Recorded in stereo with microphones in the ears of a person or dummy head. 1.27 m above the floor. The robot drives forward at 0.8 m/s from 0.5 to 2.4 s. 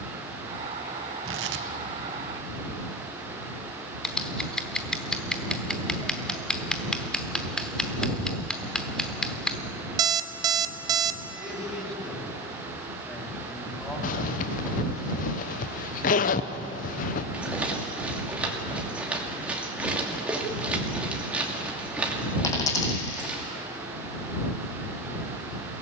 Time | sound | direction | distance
1.2 | tearing paper | 70° right (ahead or behind) | 0.8 m
4.0 | scissors | centre (ahead or behind) | 1.0 m
10.0 | an alarm clock | 30° right (ahead or behind) | 0.8 m
11.4 | a man speaking | 15° left (ahead or behind) | 6.5 m
14.0 | a zipper | 45° left (ahead or behind) | 0.8 m
17.3 | a rattle | 10° right (ahead or behind) | 2.5 m
22.4 | a dropped coin | 15° left (ahead or behind) | 4 m